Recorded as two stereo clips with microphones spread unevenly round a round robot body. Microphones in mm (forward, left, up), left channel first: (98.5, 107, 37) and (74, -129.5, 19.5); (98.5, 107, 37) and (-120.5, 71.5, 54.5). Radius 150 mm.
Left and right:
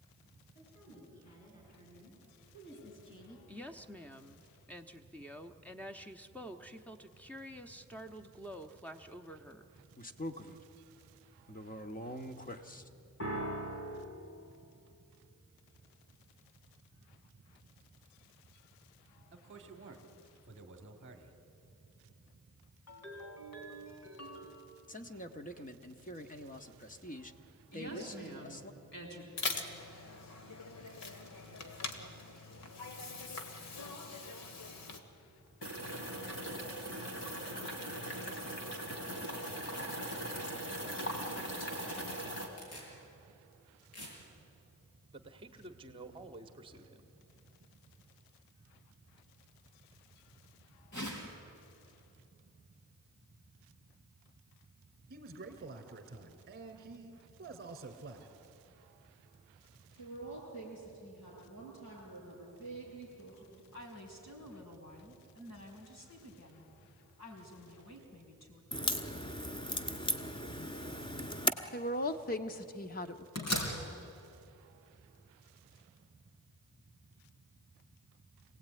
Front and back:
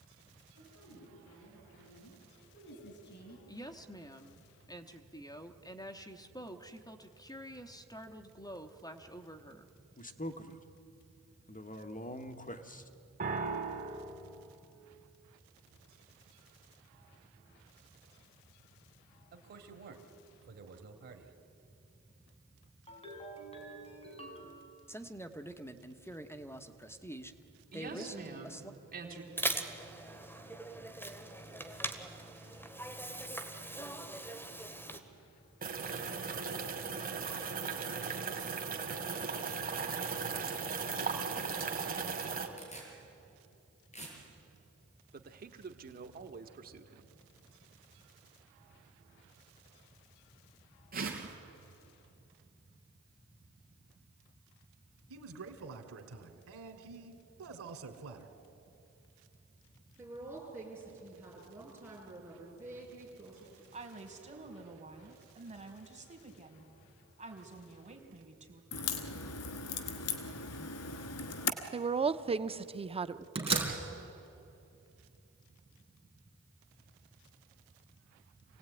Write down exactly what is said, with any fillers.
Yes, ma'am, answered Theo, and as she spoke, she felt a curious, startled glow flash over her. We spoke of it, and of our long quest. Of course you weren't, for there was no party. Sensing their predicament and fearing any loss of prestige, they yes, risked a slight... Answered... But the hatred of Juno always pursued him. He was grateful after a time, and he was also flattered. They were all things that he had at one time or another vaguely thought of. I lay still a little while, and then I went to sleep again. I was only awake maybe two or three. They were all things that he had at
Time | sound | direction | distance
0.6 | a woman speaking | 15° left | 6.5 m
3.5 | a woman speaking | straight ahead | 1.1 m
10.0 | a man speaking | 40° left | 1.3 m
13.2 | a piano | 140° left | 2.5 m
19.3 | a man speaking | 150° right | 1.7 m
22.9 | a ringtone | 75° left | 3.5 m
24.9 | a man speaking | 70° left | 1.2 m
27.7 | a woman speaking | 140° left | 4 m
29.4 | dishes clattering | 90° left | 1.8 m
35.6 | boiling | 140° left | 2.5 m
42.6 | tearing paper | 70° left | 6.5 m
45.1 | a man speaking | 145° right | 1.3 m
50.9 | a whoosh | 140° left | 3 m
55.1 | a man speaking | 150° right | 2 m
60.0 | a woman speaking | 110° left | 8 m
63.7 | a woman speaking | 130° left | 4 m
68.7 | a crack | 15° left | 1.4 m
71.7 | a woman speaking | 130° left | 0.8 m
73.3 | a door slam | 125° left | 4 m